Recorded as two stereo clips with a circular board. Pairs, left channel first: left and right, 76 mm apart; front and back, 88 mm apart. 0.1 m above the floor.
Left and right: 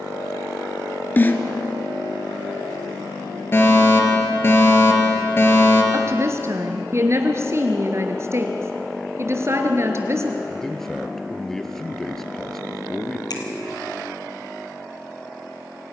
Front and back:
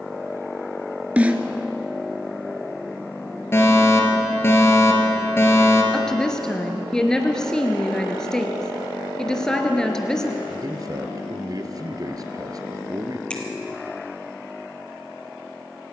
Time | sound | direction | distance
1.2 | a snare drum | 120° left | 1.3 m
3.5 | a fire alarm | 50° left | 3 m
5.9 | a woman speaking | 80° right | 2.0 m
10.5 | a man speaking | 170° left | 1.6 m
13.3 | a finger snap | 75° left | 3 m